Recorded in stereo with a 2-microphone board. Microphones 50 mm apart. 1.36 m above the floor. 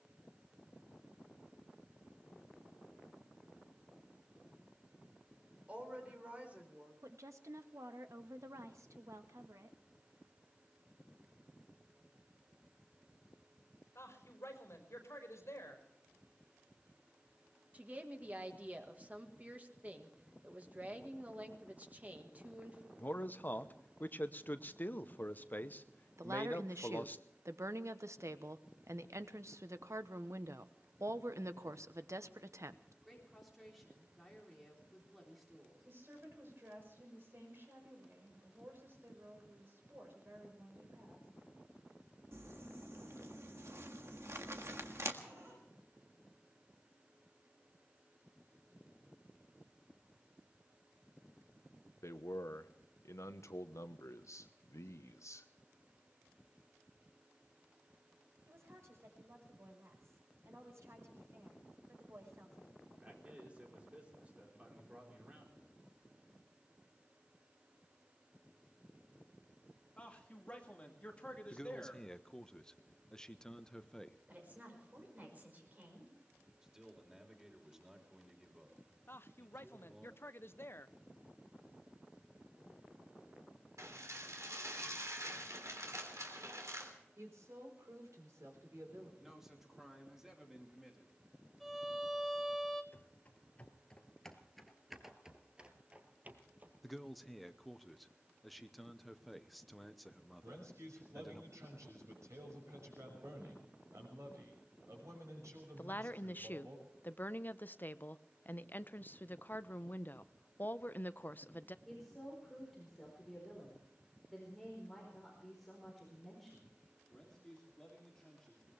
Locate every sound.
5.7 s a woman speaking: 25° right (ahead or behind), 4 m
7.0 s a woman speaking: 80° right, 1.3 m
13.9 s a man speaking: 60° left (ahead or behind), 5 m
17.7 s a woman speaking: 30° right (ahead or behind), 1.8 m
23.0 s a man speaking: 40° left (ahead or behind), 0.8 m
26.2 s a woman speaking: 70° right (ahead or behind), 0.9 m
33.0 s a woman speaking: 5° left (ahead or behind), 3.5 m
35.9 s a woman speaking: 45° right (ahead or behind), 5.5 m
42.3 s crumpling: 60° right (ahead or behind), 1.6 m
45.2 s a cupboard door: 50° right (ahead or behind), 8 m
52.0 s a man speaking: 75° left (ahead or behind), 1.1 m
58.5 s a woman speaking: 65° right (ahead or behind), 5 m
63.0 s a man speaking: 25° right (ahead or behind), 4 m
70.0 s a man speaking: 25° left (ahead or behind), 2.5 m
71.5 s a man speaking: 10° left (ahead or behind), 0.8 m
74.3 s a woman speaking: 30° right (ahead or behind), 5.5 m
76.6 s a man speaking: 15° right (ahead or behind), 3.5 m
79.1 s a man speaking: 50° left (ahead or behind), 0.6 m
83.8 s dishes clattering: 80° right, 3 m
87.2 s a woman speaking: 90° right, 4 m
89.2 s a man speaking: 5° right (ahead or behind), 3 m
91.6 s a violin: 5° left (ahead or behind), 1.4 m
92.9 s running footsteps: 35° left (ahead or behind), 1.6 m; by 96.7 s 35° right (ahead or behind), 1.9 m
96.8 s a man speaking: centre (ahead or behind), 0.9 m
100.4 s a man speaking: 80° right, 6 m
105.8 s a woman speaking: 40° left (ahead or behind), 0.6 m
111.8 s a woman speaking: 5° left (ahead or behind), 4.5 m
117.1 s a man speaking: 15° left (ahead or behind), 3 m